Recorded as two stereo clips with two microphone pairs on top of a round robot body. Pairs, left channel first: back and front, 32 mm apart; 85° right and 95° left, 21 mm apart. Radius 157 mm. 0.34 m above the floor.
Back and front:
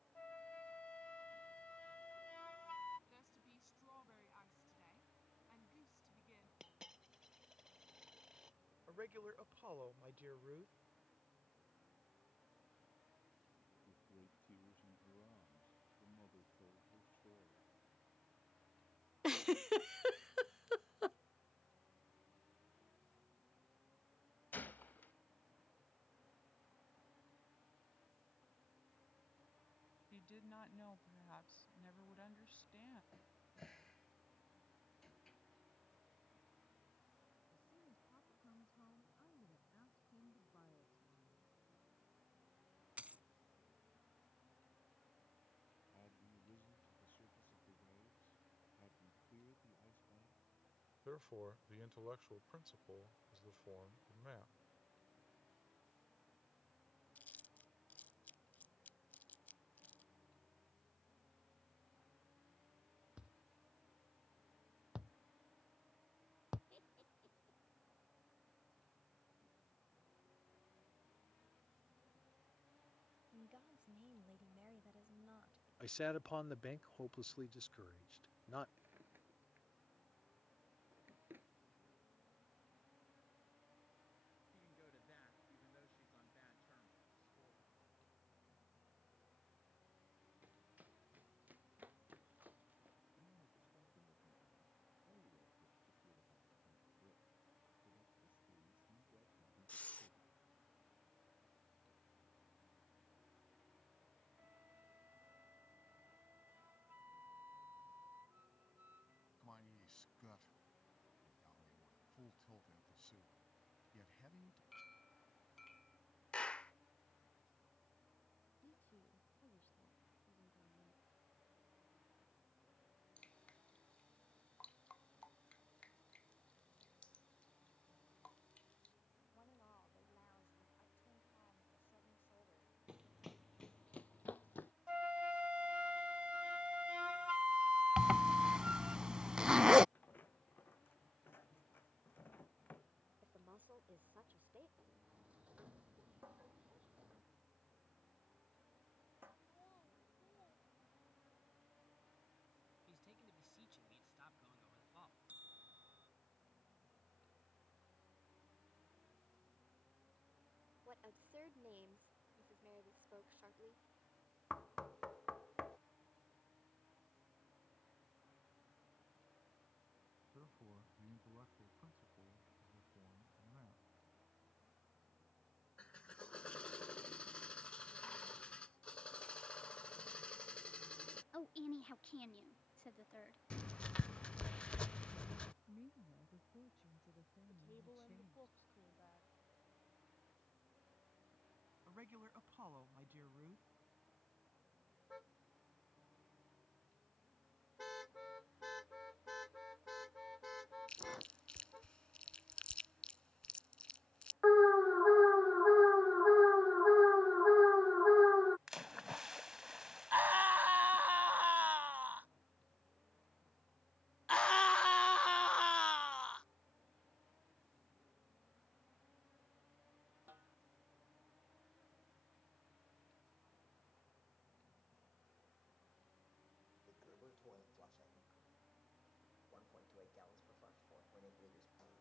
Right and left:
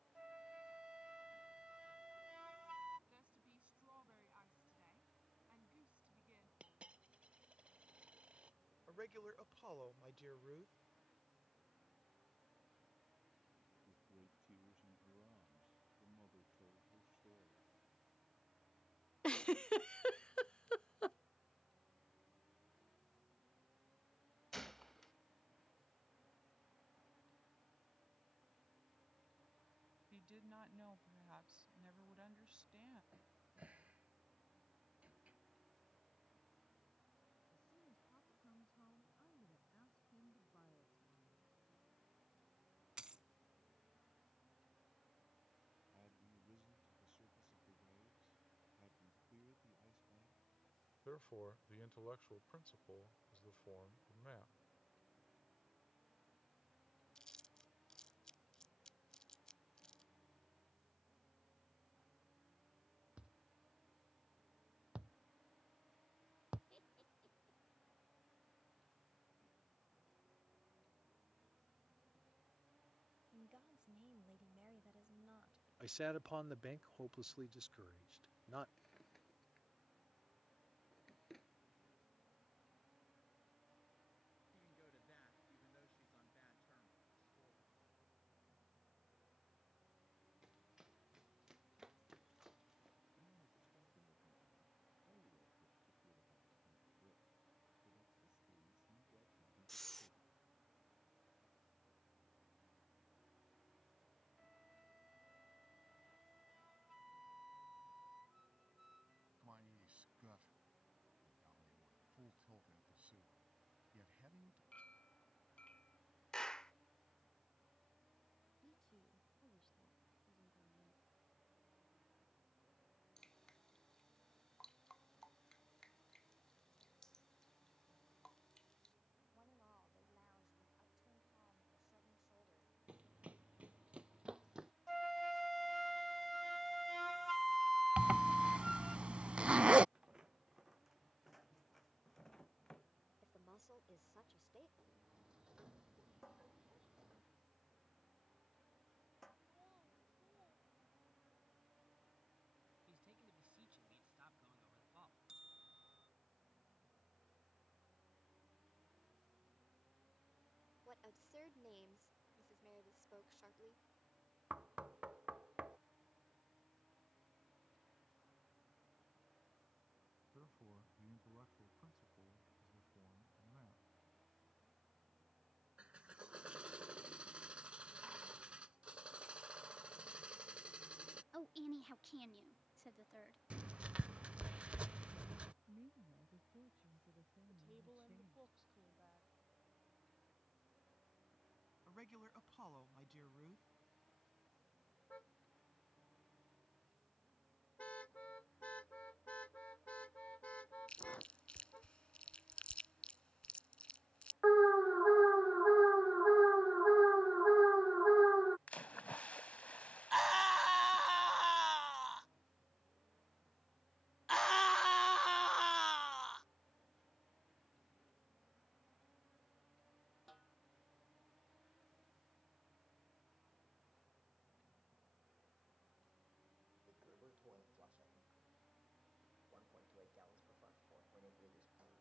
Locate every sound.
0.1 s a flute: 135° left
3.1 s a woman speaking: 90° left
6.6 s a dropped coin: 70° left
8.9 s a man speaking: 20° left
13.9 s a man speaking: 150° left
19.2 s a giggle: 70° right
24.5 s a gunshot: 160° right
30.1 s a woman speaking: 135° left
33.1 s a cupboard door: 105° left
37.5 s a woman speaking: 130° right
43.0 s a dropped coin: 45° left
45.9 s a man speaking: 155° left
51.0 s a man speaking: 70° right
57.1 s chewing: 145° right
63.2 s a thud: 60° left
66.7 s laughter: 135° right
73.3 s a woman speaking: 55° left
75.8 s a man speaking: 135° left
78.8 s a drawer: 5° right
84.5 s a woman speaking: 125° right
90.4 s running footsteps: 35° left; by 93.0 s 30° left
93.2 s a man speaking: 45° left
99.7 s breathing: 155° right
104.4 s a flute: 15° left
109.4 s a man speaking: 110° left
114.7 s a clink: 95° right
116.3 s a clap: 135° right
118.6 s a woman speaking: 150° right
123.2 s dripping: 140° right
129.3 s a woman speaking: 170° left
132.9 s running footsteps: 60° left; by 134.7 s 155° left
134.9 s a flute: 5° right
138.0 s a zipper: 65° left
139.9 s footsteps: 145° left; by 142.9 s 140° right
143.2 s a woman speaking: 15° left
144.8 s a sliding door: 45° left
146.2 s a cupboard door: 5° right
149.4 s a child speaking: 145° left
152.9 s a man speaking: 80° left
155.3 s a bell: 35° left
160.8 s a woman speaking: 15° left
164.5 s knocking: 110° left
170.3 s a man speaking: 35° left
175.8 s a drill: 125° left
181.3 s a woman speaking: 175° right
183.5 s writing: 125° left
185.7 s a woman speaking: 90° left
187.5 s a woman speaking: 165° left
191.9 s a man speaking: straight ahead
195.1 s a car horn: 85° right
200.9 s chewing: 120° right
204.4 s an alarm: 110° left
208.7 s a splash: 75° right
210.1 s a scream: 25° left
214.3 s a scream: 140° right
220.3 s a snare drum: 10° left
226.9 s a toilet flushing: 110° left